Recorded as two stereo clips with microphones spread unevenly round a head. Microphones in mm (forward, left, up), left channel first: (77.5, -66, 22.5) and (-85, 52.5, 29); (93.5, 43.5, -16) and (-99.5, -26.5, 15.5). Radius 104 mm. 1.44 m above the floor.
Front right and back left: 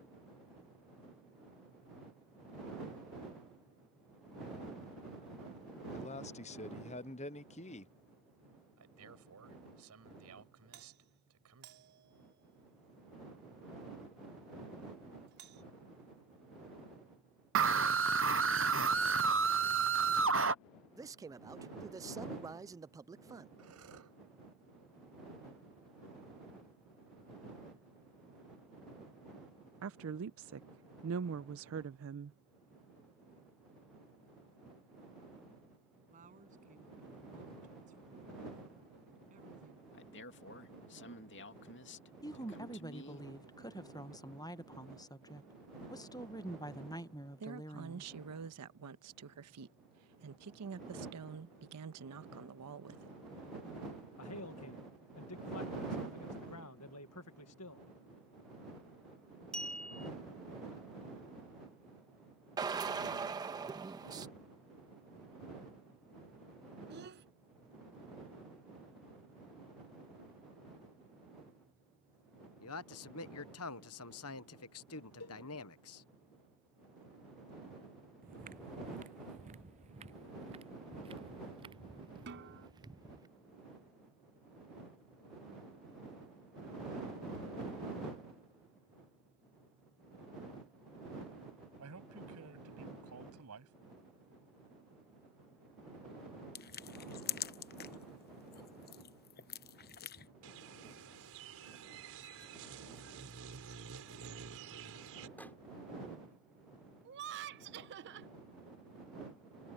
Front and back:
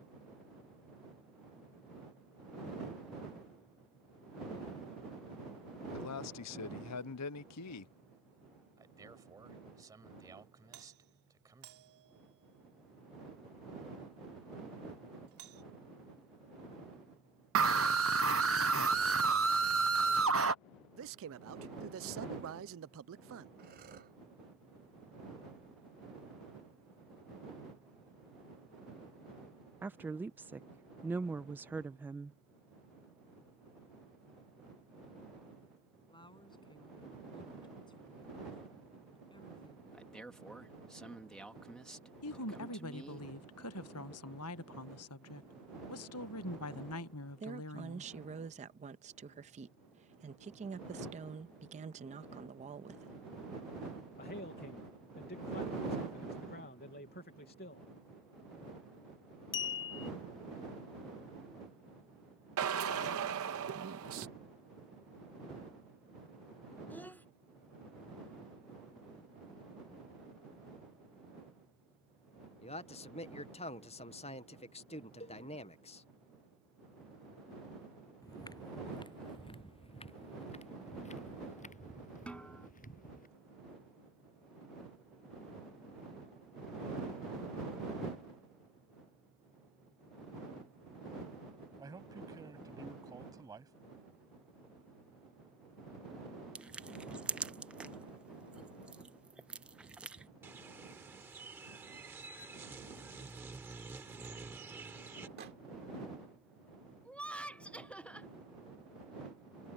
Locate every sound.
5.9 s a man speaking: 25° left
8.8 s a man speaking: 125° left
10.7 s a doorbell: straight behind
17.6 s a scream: 175° left
21.0 s a man speaking: 145° right
23.6 s breathing: 155° left
29.8 s a woman speaking: 120° left
36.1 s a woman speaking: 90° left
39.9 s a man speaking: 70° right
42.2 s a woman speaking: 40° left
47.4 s a woman speaking: 145° left
54.2 s a man speaking: 30° right
59.5 s a clink: 50° left
62.6 s a drill: 145° right
66.9 s a child speaking: 100° left
72.6 s a man speaking: 40° right
75.2 s a cowbell: 45° right
78.2 s footsteps: 95° left; by 83.3 s 70° left
82.3 s a snare drum: 105° left
91.8 s a man speaking: 125° left
96.5 s crushing: 80° right
100.4 s a bird: 120° left
105.4 s a microwave: 120° right
107.0 s laughter: 105° left